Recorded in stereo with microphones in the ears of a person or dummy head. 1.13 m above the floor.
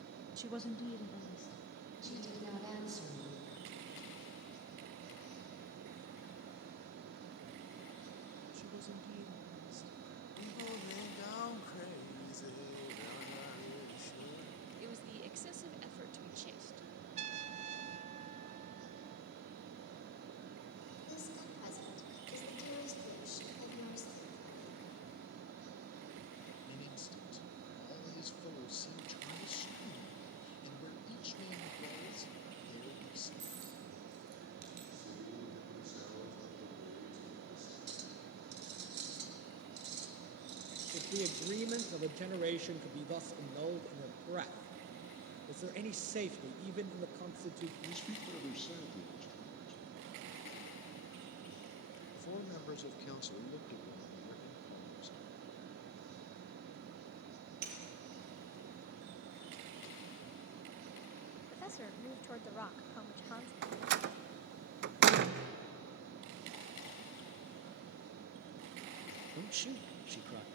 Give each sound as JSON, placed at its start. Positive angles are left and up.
{"t": 0.4, "sound": "a woman speaking", "side_deg": -25, "distance_m": 0.5}
{"t": 2.0, "sound": "a woman speaking", "side_deg": -20, "distance_m": 6.5}
{"t": 8.5, "sound": "a woman speaking", "side_deg": -75, "distance_m": 1.1}
{"t": 10.3, "sound": "singing", "side_deg": 60, "distance_m": 0.6}
{"t": 14.8, "sound": "a woman speaking", "side_deg": -35, "distance_m": 0.6}
{"t": 17.2, "sound": "a trumpet", "side_deg": -35, "distance_m": 0.7}
{"t": 21.1, "sound": "a woman speaking", "side_deg": 75, "distance_m": 5.5}
{"t": 26.6, "sound": "a man speaking", "side_deg": 30, "distance_m": 1.2}
{"t": 33.4, "sound": "a dropped coin", "side_deg": -65, "distance_m": 8.5}
{"t": 34.9, "sound": "a man speaking", "side_deg": -65, "distance_m": 3.0}
{"t": 37.9, "sound": "a clink", "side_deg": -55, "distance_m": 2.0}
{"t": 40.9, "sound": "a man speaking", "side_deg": -35, "distance_m": 0.7}
{"t": 47.8, "sound": "a man speaking", "side_deg": 5, "distance_m": 1.4}
{"t": 52.1, "sound": "a man speaking", "side_deg": 55, "distance_m": 0.9}
{"t": 57.6, "sound": "breaking glass", "side_deg": -50, "distance_m": 6.5}
{"t": 61.5, "sound": "a woman speaking", "side_deg": 15, "distance_m": 0.7}
{"t": 63.6, "sound": "a door slam", "side_deg": -55, "distance_m": 0.6}
{"t": 69.3, "sound": "a man speaking", "side_deg": -45, "distance_m": 0.7}